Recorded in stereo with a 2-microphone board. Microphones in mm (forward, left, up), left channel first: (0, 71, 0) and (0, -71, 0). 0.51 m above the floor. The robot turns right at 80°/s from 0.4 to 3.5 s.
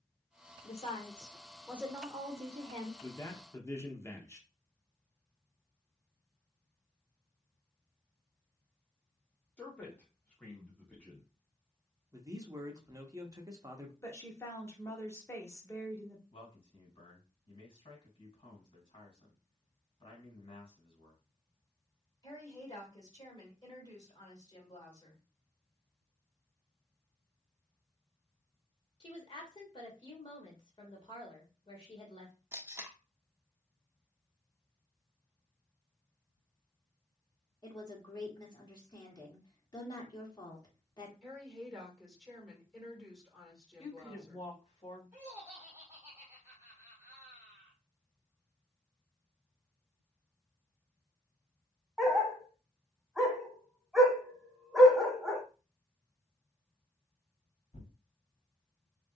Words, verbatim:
Besides, was it not all due to him? With that, the vision vanished. "Serpent!" screamed the pigeon. With these words, Pinocchio took his father... But she found her mother's face buried in the... Well, continued Bern, you may strike a few poems that are tiresome, but I mean the mass of his work. Harry Haydock, as chairman, introduced Honest Jim Blouser. She was absent but a few moments from the parlor where she had left. It was a great misunderstanding, though not your fault. That Harry Haydock, as chairman, introduced Honest Jim you Blouser. You couldn't walk for...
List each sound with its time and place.
0.6 s a woman speaking: 100° left, 1.0 m; by 2.9 s 75° right, 1.0 m
3.0 s a man speaking: 25° left (ahead or behind), 0.7 m; by 4.5 s 20° left (ahead or behind), 0.7 m
9.6 s a man speaking: 10° left (ahead or behind), 1.1 m
12.1 s a man speaking: 25° right (ahead or behind), 0.7 m
14.0 s a woman speaking: 20° left (ahead or behind), 0.9 m
16.3 s a man speaking: 40° left (ahead or behind), 2 m
22.2 s a woman speaking: 30° left (ahead or behind), 1.9 m
29.0 s a woman speaking: 35° left (ahead or behind), 1.4 m
32.5 s tape being pulled: 20° right (ahead or behind), 0.7 m
37.6 s a woman speaking: 30° left (ahead or behind), 1.4 m
41.2 s a woman speaking: centre (ahead or behind), 1.7 m
43.8 s a woman speaking: 40° left (ahead or behind), 1.5 m
45.1 s laughter: 15° right (ahead or behind), 1.2 m
52.0 s a dog barking: 5° right (ahead or behind), 0.8 m
57.7 s tearing paper: 50° left (ahead or behind), 1.6 m